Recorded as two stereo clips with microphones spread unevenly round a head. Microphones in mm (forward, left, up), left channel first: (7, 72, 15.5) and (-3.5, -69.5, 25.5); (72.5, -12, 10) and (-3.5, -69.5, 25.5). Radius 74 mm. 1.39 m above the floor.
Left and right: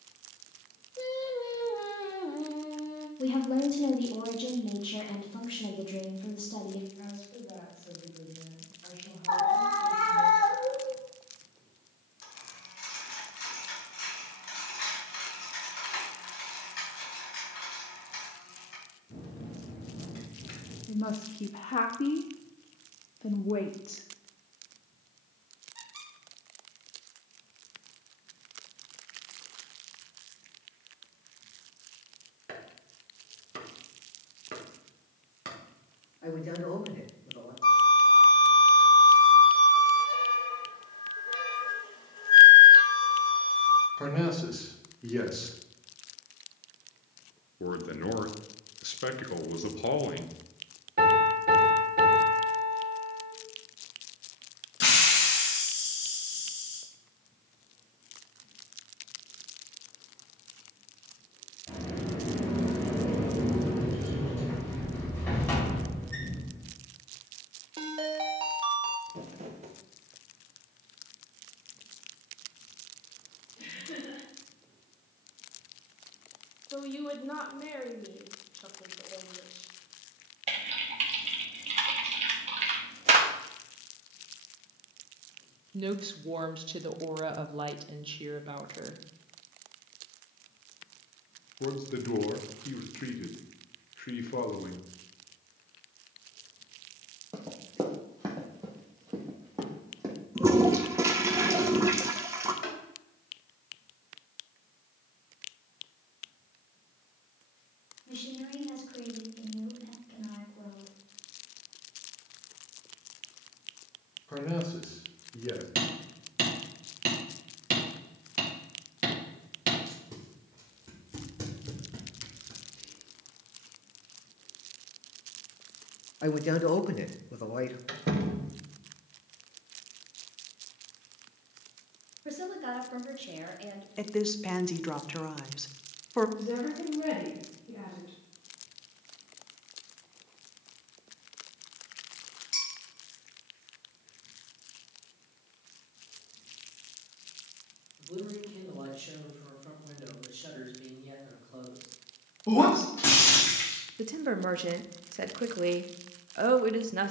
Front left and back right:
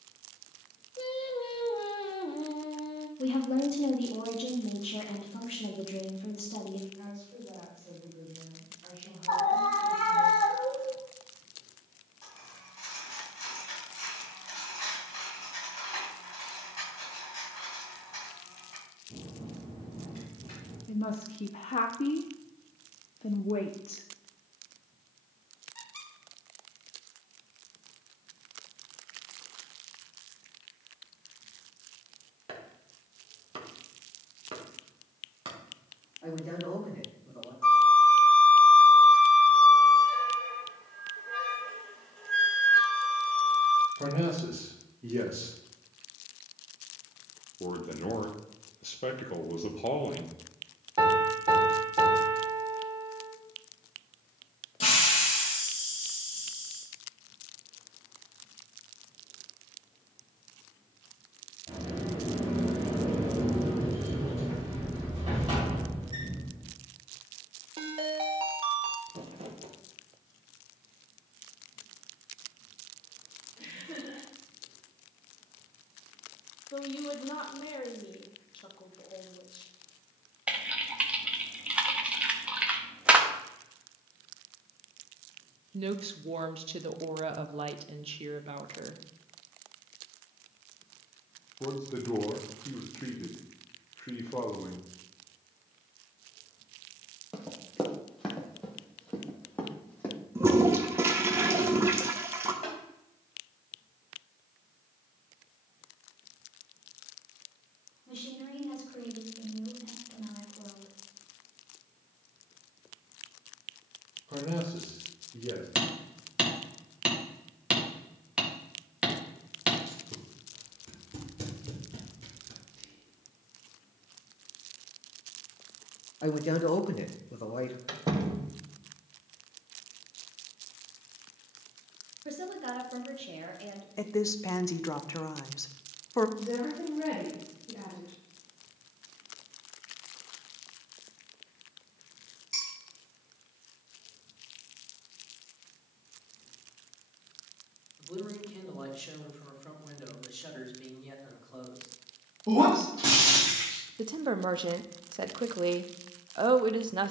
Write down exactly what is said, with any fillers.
We have learned to know the origin, nature, and function of the dream from the study of. As for that, said the good man, I shall have you take note. I must keep happy and wait. I went down to open it with a lot. Parnassus, yes. Toward the north, the spectacle was appalling. So you would not marry me, chuckled the old witch. Noakes warmed to the aura of light and cheer about her. Towards the door, he retreated, tree following. Machinery has created a new economic world. Parnassus, yes. I went down to open it with a light. Priscilla got up from her chair and... At this, Pansy dropped her eyes. For is everything ready? He added. A glimmering candlelight shone from a front window, the shutters being yet unclosed. What? The timber merchant said quickly, "Oh, it is nothing.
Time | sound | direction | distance
1.0 | singing | 20° left | 1.1 m
3.2 | a woman speaking | 35° left | 1.0 m
7.0 | a woman speaking | 130° left | 4 m
9.3 | a scream | 50° left | 1.1 m
12.2 | a dropped coin | 105° left | 4 m
19.1 | a bell | 90° left | 3.5 m
20.9 | a woman speaking | 40° left | 0.5 m
25.8 | a squeak | 30° right | 2.0 m
32.5 | chopping | 120° right | 1.5 m
36.2 | a man speaking | 110° left | 4 m
37.6 | a flute | 130° left | 0.7 m
44.0 | a man speaking | 175° left | 1.7 m
47.6 | a man speaking | 85° left | 0.8 m
51.0 | a piano | 110° right | 1.9 m
54.8 | a hiss | 95° left | 1.4 m
61.7 | a sliding door | 160° left | 3 m
67.8 | a ringtone | 145° right | 0.8 m
69.1 | crumpling | 135° right | 0.9 m
73.6 | laughter | 135° left | 4 m
76.7 | a woman speaking | straight ahead | 1.1 m
80.5 | typing on a keyboard | 80° right | 0.9 m
85.7 | a woman speaking | 145° right | 0.6 m
91.6 | a man speaking | 110° left | 0.9 m
97.3 | running footsteps | 90° right | 1.5 m
100.3 | a toilet flushing | 145° right | 0.6 m
102.6 | tapping | 85° left | 2.5 m
108.1 | a woman speaking | 120° left | 4 m
114.3 | a man speaking | 160° left | 1.7 m
115.8 | hammering | 65° right | 1.8 m
119.9 | tape being pulled | 160° right | 2 m
122.8 | whispering | 125° left | 4 m
126.2 | a man speaking | 50° left | 0.6 m
127.9 | a door slam | 100° right | 0.8 m
132.2 | a woman speaking | 140° right | 1.2 m
134.0 | a woman speaking | 5° left | 0.6 m
136.4 | a woman speaking | 135° left | 2.5 m
142.5 | dishes clattering | 125° left | 4 m
148.0 | a man speaking | 50° right | 2.5 m
152.5 | breaking glass | 160° left | 1.4 m
154.0 | a woman speaking | 110° right | 0.6 m